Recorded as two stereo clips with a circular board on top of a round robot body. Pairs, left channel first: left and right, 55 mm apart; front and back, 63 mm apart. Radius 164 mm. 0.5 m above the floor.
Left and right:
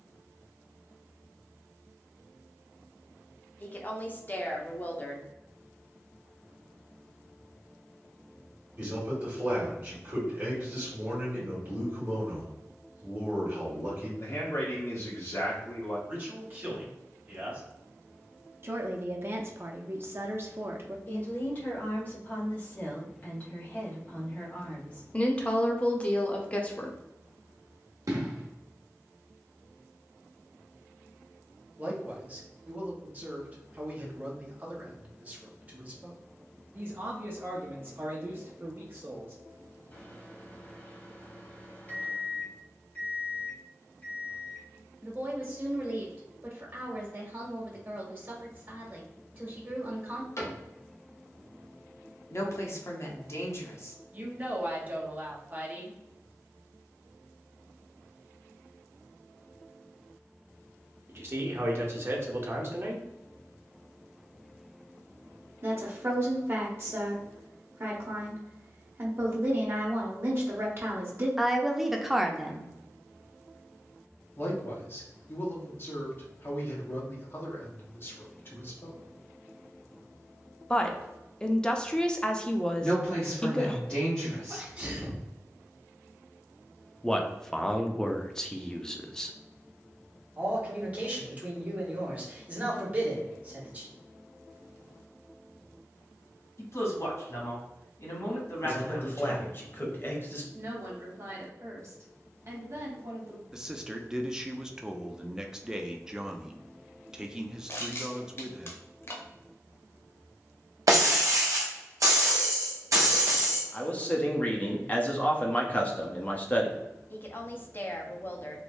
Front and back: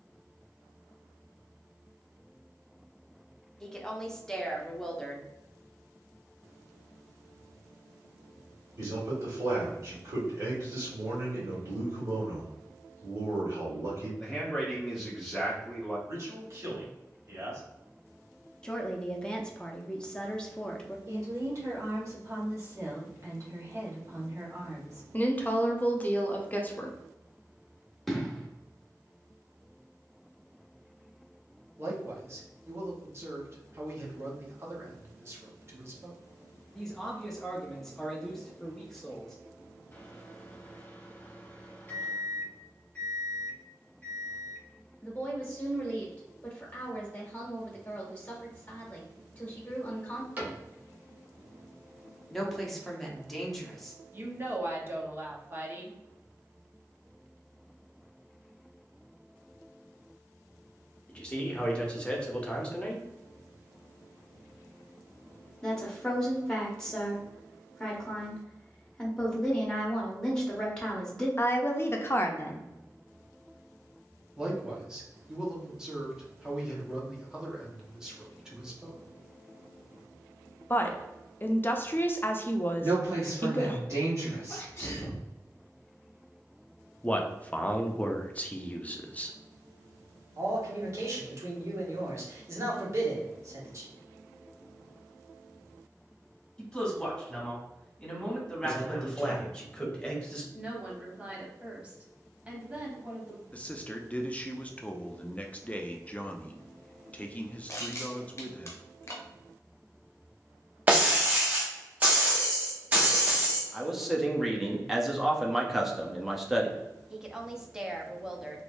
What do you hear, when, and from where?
3.6 s a woman speaking: 75° left, 1.0 m
8.8 s a man speaking: 145° right, 2.0 m
14.2 s a man speaking: 90° left, 1.1 m
16.1 s a man speaking: 140° right, 1.9 m
18.6 s a woman speaking: 70° right, 1.0 m
21.1 s a woman speaking: 145° left, 1.8 m
25.1 s a woman speaking: 40° left, 0.9 m
28.1 s an explosion: 85° right, 0.9 m
31.8 s a man speaking: 145° right, 1.2 m
36.8 s a man speaking: 80° right, 0.8 m
39.9 s a microwave: 50° left, 1.2 m
45.0 s a woman speaking: 50° right, 1.4 m
50.4 s a cupboard door: 120° left, 1.4 m
52.3 s a woman speaking: 90° left, 1.0 m
54.1 s a woman speaking: 135° right, 1.2 m
61.1 s a man speaking: 70° right, 1.2 m
65.6 s a woman speaking: 75° right, 1.2 m
71.4 s a woman speaking: 5° right, 0.7 m
74.4 s a man speaking: 105° left, 1.2 m
80.7 s a woman speaking: 25° left, 0.7 m
82.8 s a woman speaking: 160° left, 1.6 m
84.5 s a sneeze: 35° right, 1.4 m
87.0 s a man speaking: 25° left, 0.7 m
90.4 s a man speaking: 145° right, 1.5 m
96.6 s a man speaking: 80° left, 1.9 m
98.6 s a man speaking: 75° left, 1.5 m
100.5 s a woman speaking: 110° right, 1.4 m
103.5 s a man speaking: 30° right, 0.6 m
107.7 s crushing: 50° left, 0.8 m
110.9 s breaking glass: 115° right, 0.8 m
113.7 s a man speaking: 100° left, 0.8 m
117.1 s a woman speaking: 105° left, 0.9 m